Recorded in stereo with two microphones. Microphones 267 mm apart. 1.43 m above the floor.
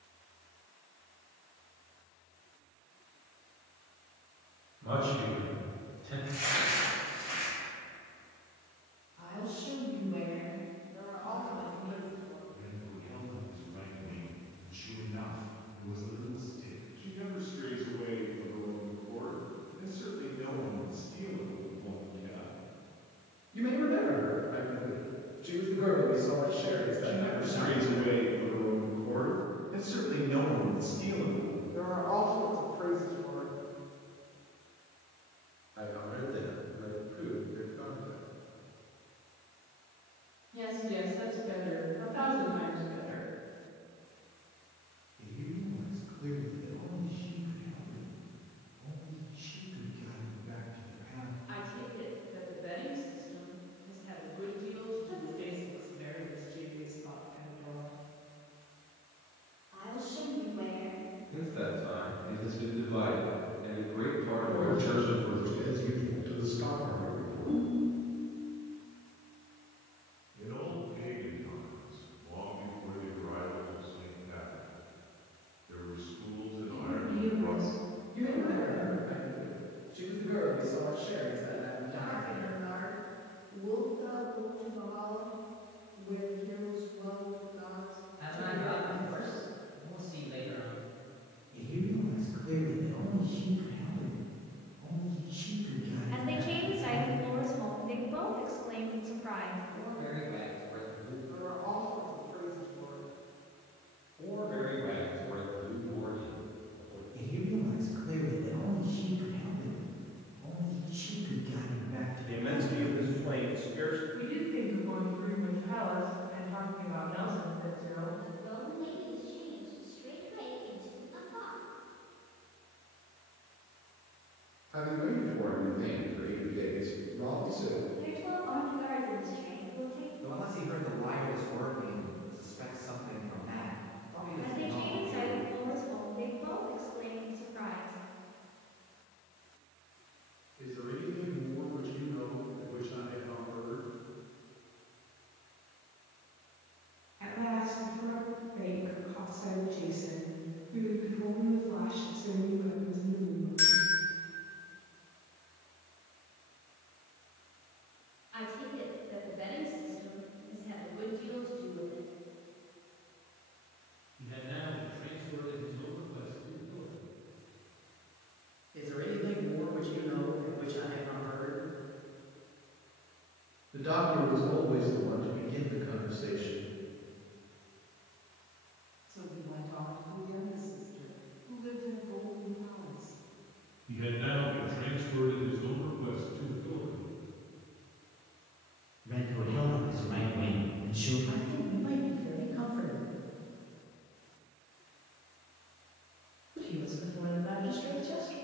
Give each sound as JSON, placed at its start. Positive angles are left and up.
{"t": 4.8, "sound": "a man speaking", "side_deg": -40, "distance_m": 0.8}
{"t": 6.3, "sound": "crumpling", "side_deg": -30, "distance_m": 1.0}
{"t": 9.2, "sound": "a woman speaking", "side_deg": -80, "distance_m": 1.7}
{"t": 10.9, "sound": "a woman speaking", "side_deg": -55, "distance_m": 1.3}
{"t": 12.5, "sound": "a man speaking", "side_deg": -40, "distance_m": 1.6}
{"t": 17.0, "sound": "a man speaking", "side_deg": 45, "distance_m": 0.8}
{"t": 23.5, "sound": "a man speaking", "side_deg": -60, "distance_m": 1.7}
{"t": 27.0, "sound": "a man speaking", "side_deg": -55, "distance_m": 0.6}
{"t": 31.7, "sound": "a woman speaking", "side_deg": 10, "distance_m": 0.6}
{"t": 35.8, "sound": "a man speaking", "side_deg": -45, "distance_m": 0.6}
{"t": 40.5, "sound": "a woman speaking", "side_deg": -70, "distance_m": 1.2}
{"t": 45.2, "sound": "a man speaking", "side_deg": -35, "distance_m": 0.7}
{"t": 51.5, "sound": "a woman speaking", "side_deg": 50, "distance_m": 0.8}
{"t": 55.1, "sound": "a woman speaking", "side_deg": -65, "distance_m": 1.4}
{"t": 59.7, "sound": "a woman speaking", "side_deg": -15, "distance_m": 1.0}
{"t": 61.3, "sound": "a man speaking", "side_deg": -80, "distance_m": 1.2}
{"t": 64.5, "sound": "a man speaking", "side_deg": -40, "distance_m": 0.8}
{"t": 67.5, "sound": "a ringtone", "side_deg": 15, "distance_m": 0.7}
{"t": 70.3, "sound": "a man speaking", "side_deg": -70, "distance_m": 0.9}
{"t": 76.7, "sound": "a woman speaking", "side_deg": -15, "distance_m": 0.8}
{"t": 78.1, "sound": "a man speaking", "side_deg": -80, "distance_m": 1.3}
{"t": 82.0, "sound": "a woman speaking", "side_deg": -75, "distance_m": 1.1}
{"t": 88.2, "sound": "a man speaking", "side_deg": -65, "distance_m": 2.0}
{"t": 91.5, "sound": "a man speaking", "side_deg": -55, "distance_m": 1.2}
{"t": 96.1, "sound": "a woman speaking", "side_deg": 0, "distance_m": 0.5}
{"t": 99.7, "sound": "a man speaking", "side_deg": -70, "distance_m": 1.5}
{"t": 101.3, "sound": "a woman speaking", "side_deg": -55, "distance_m": 1.1}
{"t": 104.2, "sound": "a man speaking", "side_deg": -10, "distance_m": 1.5}
{"t": 107.1, "sound": "a man speaking", "side_deg": -10, "distance_m": 0.7}
{"t": 112.2, "sound": "a man speaking", "side_deg": -20, "distance_m": 0.9}
{"t": 114.1, "sound": "a woman speaking", "side_deg": -30, "distance_m": 1.2}
{"t": 118.2, "sound": "a woman speaking", "side_deg": -50, "distance_m": 1.7}
{"t": 124.7, "sound": "a man speaking", "side_deg": -55, "distance_m": 1.0}
{"t": 128.0, "sound": "a woman speaking", "side_deg": -85, "distance_m": 1.2}
{"t": 130.2, "sound": "a man speaking", "side_deg": -40, "distance_m": 1.0}
{"t": 134.4, "sound": "a woman speaking", "side_deg": 40, "distance_m": 0.6}
{"t": 140.6, "sound": "a man speaking", "side_deg": -35, "distance_m": 1.4}
{"t": 147.2, "sound": "a woman speaking", "side_deg": -75, "distance_m": 1.0}
{"t": 153.6, "sound": "a bell", "side_deg": 5, "distance_m": 0.6}
{"t": 158.3, "sound": "a woman speaking", "side_deg": -75, "distance_m": 1.7}
{"t": 164.2, "sound": "a man speaking", "side_deg": -65, "distance_m": 1.3}
{"t": 168.7, "sound": "a man speaking", "side_deg": -50, "distance_m": 0.7}
{"t": 173.7, "sound": "a man speaking", "side_deg": -40, "distance_m": 0.8}
{"t": 179.1, "sound": "a woman speaking", "side_deg": -70, "distance_m": 1.1}
{"t": 183.9, "sound": "a man speaking", "side_deg": -65, "distance_m": 1.1}
{"t": 189.1, "sound": "a man speaking", "side_deg": 5, "distance_m": 0.6}
{"t": 191.3, "sound": "a man speaking", "side_deg": -65, "distance_m": 0.6}
{"t": 196.6, "sound": "a woman speaking", "side_deg": -65, "distance_m": 1.9}